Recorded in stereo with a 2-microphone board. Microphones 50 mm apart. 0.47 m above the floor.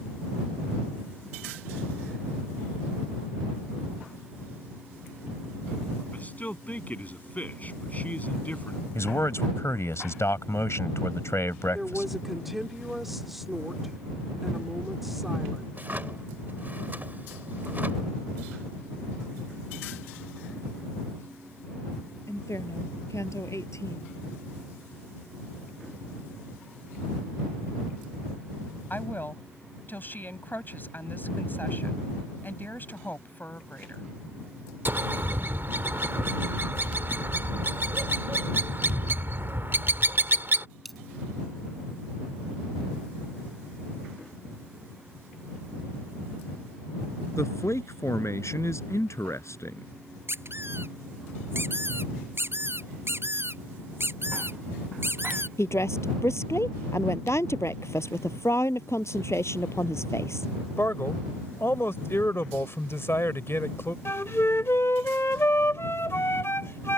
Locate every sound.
6.1 s a man speaking: 35° left (ahead or behind)
8.9 s a man speaking: 70° left (ahead or behind)
11.7 s a woman speaking: 5° right (ahead or behind)
15.7 s a drawer: 40° right (ahead or behind)
22.3 s a woman speaking: 80° left
28.9 s a woman speaking: 40° left (ahead or behind)
34.9 s a bird: 45° right (ahead or behind)
40.9 s a dropped coin: centre (ahead or behind)
47.4 s a man speaking: 75° left (ahead or behind)
50.3 s a squeak: 55° right (ahead or behind)
55.6 s a woman speaking: 70° left (ahead or behind)
60.8 s a man speaking: 60° left (ahead or behind)
64.0 s a flute: 60° left (ahead or behind)